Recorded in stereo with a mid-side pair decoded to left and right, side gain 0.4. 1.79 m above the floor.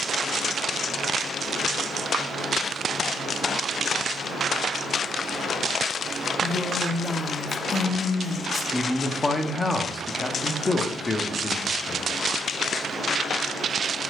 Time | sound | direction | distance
6.4 | a woman speaking | 35° left | 0.6 m
8.7 | a man speaking | 25° left | 0.5 m